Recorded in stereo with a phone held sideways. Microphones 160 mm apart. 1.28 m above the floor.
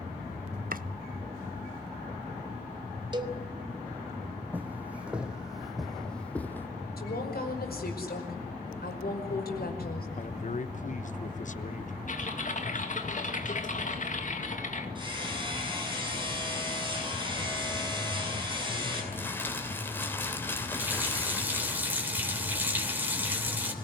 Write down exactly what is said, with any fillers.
To one gallon of soup stock, add one quart of lentils. I am very pleased with this arrangement.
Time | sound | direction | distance
0.7 | chopping | 60° right (ahead or behind) | 0.7 m
3.1 | a cowbell | 30° right (ahead or behind) | 1.5 m
4.5 | footsteps | 10° right (ahead or behind) | 2.5 m
7.0 | a woman speaking | 75° left (ahead or behind) | 5.5 m
10.2 | a man speaking | 50° left (ahead or behind) | 1.0 m
12.1 | typing on a keyboard | 50° left (ahead or behind) | 2 m
14.9 | hammering | 30° right (ahead or behind) | 7 m
19.1 | crumpling | 15° left (ahead or behind) | 3 m
20.8 | a running tap | 10° right (ahead or behind) | 3.5 m